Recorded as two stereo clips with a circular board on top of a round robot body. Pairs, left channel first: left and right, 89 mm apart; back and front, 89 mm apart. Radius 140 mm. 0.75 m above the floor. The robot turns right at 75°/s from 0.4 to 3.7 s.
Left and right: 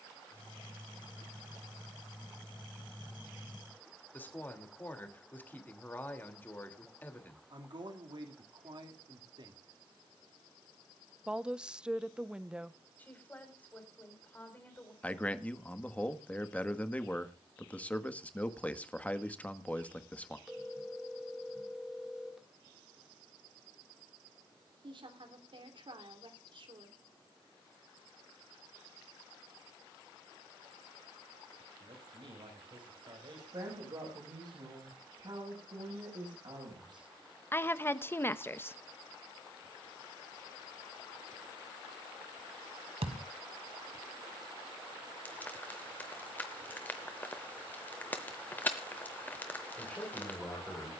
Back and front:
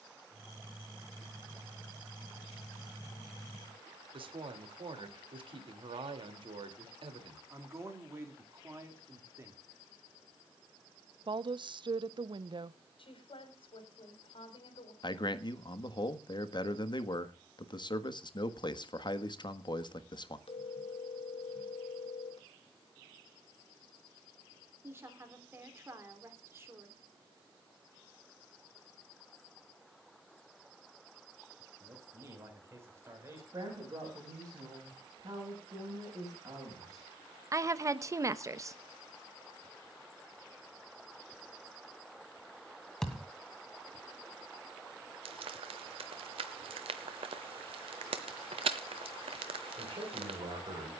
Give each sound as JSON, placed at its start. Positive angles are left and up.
{"t": 4.1, "sound": "a woman speaking", "azimuth_deg": 20, "distance_m": 2.5}
{"t": 7.5, "sound": "a man speaking", "azimuth_deg": -60, "distance_m": 2.5}
{"t": 11.3, "sound": "a woman speaking", "azimuth_deg": -10, "distance_m": 0.8}
{"t": 13.0, "sound": "a woman speaking", "azimuth_deg": 160, "distance_m": 4.0}
{"t": 15.0, "sound": "a man speaking", "azimuth_deg": 160, "distance_m": 1.4}
{"t": 20.5, "sound": "a phone ringing", "azimuth_deg": -175, "distance_m": 1.9}
{"t": 24.8, "sound": "a woman speaking", "azimuth_deg": -65, "distance_m": 3.0}
{"t": 31.8, "sound": "a man speaking", "azimuth_deg": -60, "distance_m": 5.0}
{"t": 33.5, "sound": "a woman speaking", "azimuth_deg": -55, "distance_m": 6.0}
{"t": 37.5, "sound": "a woman speaking", "azimuth_deg": 35, "distance_m": 1.0}
{"t": 43.0, "sound": "a thud", "azimuth_deg": -95, "distance_m": 1.8}
{"t": 45.2, "sound": "frying", "azimuth_deg": 20, "distance_m": 0.6}
{"t": 49.8, "sound": "a man speaking", "azimuth_deg": 15, "distance_m": 5.0}